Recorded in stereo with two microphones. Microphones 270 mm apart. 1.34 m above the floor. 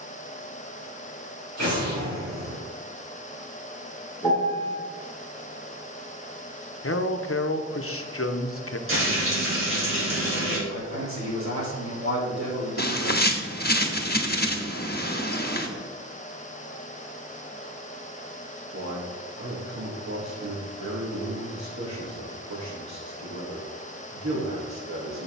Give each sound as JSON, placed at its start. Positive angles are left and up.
{"t": 1.6, "sound": "an explosion", "side_deg": -85, "distance_m": 3.0}
{"t": 4.2, "sound": "a piano", "side_deg": 15, "distance_m": 2.5}
{"t": 6.8, "sound": "a man speaking", "side_deg": 55, "distance_m": 0.8}
{"t": 8.9, "sound": "frying", "side_deg": -50, "distance_m": 4.0}
{"t": 10.7, "sound": "a man speaking", "side_deg": -85, "distance_m": 3.5}
{"t": 12.8, "sound": "a bird", "side_deg": 35, "distance_m": 1.0}
{"t": 18.7, "sound": "a man speaking", "side_deg": -75, "distance_m": 3.5}